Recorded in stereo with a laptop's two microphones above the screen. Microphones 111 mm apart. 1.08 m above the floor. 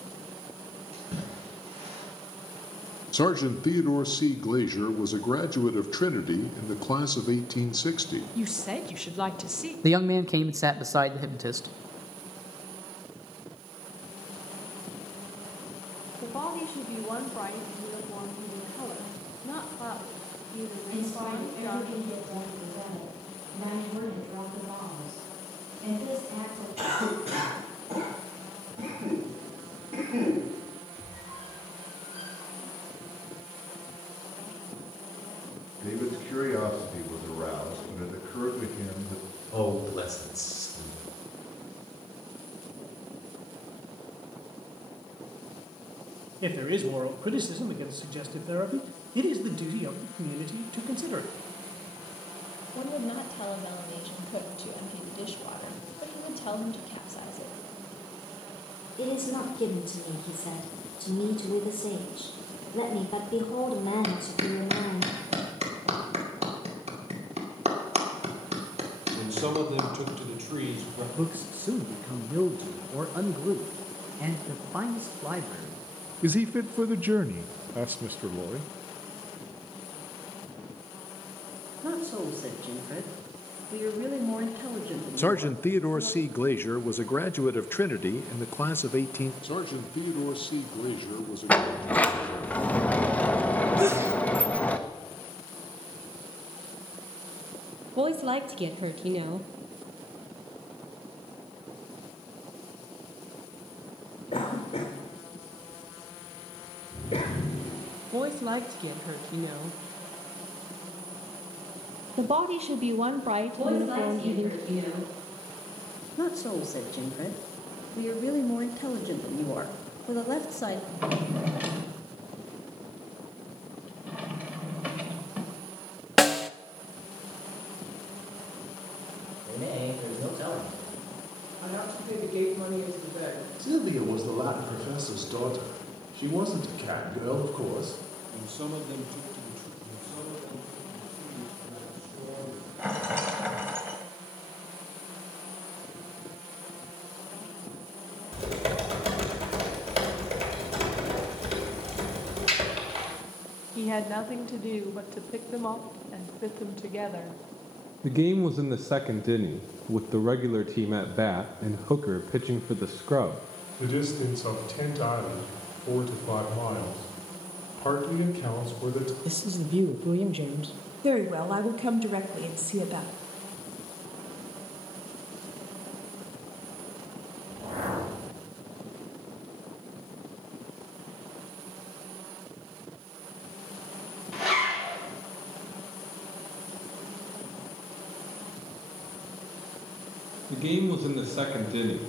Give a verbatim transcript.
Sergeant Theodore C. Glazier was a graduate of Trinity in the class of eighteen sixty. You said you should like to see. The young man came and sat beside the hypnotist. The body should be one bright, uniform, even color, not cloudy, either inspired, dark, and get done for battle. And I'm ready to drop the bombs. And this act of David's curiosity was aroused when it occurred to him that, oh, blessed sleep. If there is moral criticism against suggestive therapy, it is the duty of the community to consider it. One would not tell a Melanesian cook to empty the dishwater, but he would tell him to capsize it. It is not given to me, he said, to meet with a sage. Let me but behold a man to be your mind. And some of them took to the trees. The hooks soon become mildewed or unglued, and the finest library. Is he fit for the journey? Asked Mister Lorry. Not so, said Ginfred. We are really more intelligent than Sergeant Theodore C. Glazier was a graduate of Trinity in the class of eighteen... Sergeant Theodore C. Glazier was a graduate... Boys like to get hurt, you know. Boys like to get hurt, you know. The body should be one bright, uniform, even, you know. Not so, said Ginfred. We are really more intelligent than you are. For the left side... Renee, there's no telling. I have to pay the gate money into the bag. Sylvia was the Latin professor's daughter. She wasn't a cat girl, of course. And some of them took to the trees. Some of them took to the trees. He had nothing to do but to pick them up and fit them together. The game was in the second inning, with the regular team at bat and Hooker pitching for the scrub. The distance of Tent Island, four to five miles, partly accounts for the... T this is the view of William James. Very well, I will come directly and see about it. The game was in the second inning,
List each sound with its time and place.
0.9 s a splash: 65° right (ahead or behind), 8.5 m
3.1 s a man speaking: 35° left (ahead or behind), 1.0 m
8.3 s a woman speaking: 5° right (ahead or behind), 1.4 m
9.8 s a man speaking: 30° right (ahead or behind), 0.6 m
16.2 s a woman speaking: 20° left (ahead or behind), 2.5 m
20.9 s a woman speaking: 55° right (ahead or behind), 9 m
26.8 s a cough: 70° right (ahead or behind), 9.5 m
31.0 s a squeak: 65° right (ahead or behind), 7.5 m
35.8 s a man speaking: 15° left (ahead or behind), 7 m
39.5 s a man speaking: 30° left (ahead or behind), 5.5 m
46.4 s a man speaking: 45° right (ahead or behind), 1.2 m
52.8 s a woman speaking: 60° left (ahead or behind), 1.9 m
59.0 s a woman speaking: 50° left (ahead or behind), 1.6 m
64.0 s a clap: 70° right (ahead or behind), 2.5 m
69.1 s a man speaking: 85° right, 2.5 m
71.2 s a man speaking: 15° right (ahead or behind), 1.0 m
76.2 s a man speaking: 15° right (ahead or behind), 0.6 m
81.8 s a woman speaking: 20° right (ahead or behind), 3 m
85.2 s a man speaking: 20° left (ahead or behind), 0.6 m
89.4 s a man speaking: 50° left (ahead or behind), 1.0 m
91.5 s a sliding door: 15° left (ahead or behind), 1.1 m
93.8 s a sneeze: 20° right (ahead or behind), 1.0 m
98.0 s a woman speaking: 60° right (ahead or behind), 0.8 m
104.3 s a cough: 55° left (ahead or behind), 1.6 m
108.1 s a woman speaking: 40° right (ahead or behind), 1.2 m
112.2 s a woman speaking: 75° right (ahead or behind), 0.9 m
113.6 s a woman speaking: 75° right (ahead or behind), 7 m
116.2 s a woman speaking: 30° left (ahead or behind), 1.8 m
120.9 s a drawer: 15° right (ahead or behind), 1.1 m
126.2 s a snare drum: centre (ahead or behind), 0.7 m
129.5 s a man speaking: 50° right (ahead or behind), 4 m
131.6 s a woman speaking: 70° right (ahead or behind), 4 m
133.6 s a man speaking: 45° right (ahead or behind), 3 m
138.3 s a man speaking: 55° right (ahead or behind), 1.5 m
139.8 s a man speaking: 70° right (ahead or behind), 8 m
142.8 s a rattle: 20° right (ahead or behind), 1.5 m
148.3 s typing on a keyboard: 65° right (ahead or behind), 2.5 m
153.8 s a woman speaking: 15° left (ahead or behind), 1.8 m
158.0 s a man speaking: 30° right (ahead or behind), 0.6 m
163.8 s a man speaking: 45° left (ahead or behind), 3.5 m
169.2 s a man speaking: 60° right (ahead or behind), 1.0 m
171.0 s a woman speaking: 55° right (ahead or behind), 1.3 m
177.5 s a whoosh: 70° right (ahead or behind), 3 m
184.3 s a zipper: centre (ahead or behind), 7 m
190.5 s a man speaking: 70° right (ahead or behind), 1.8 m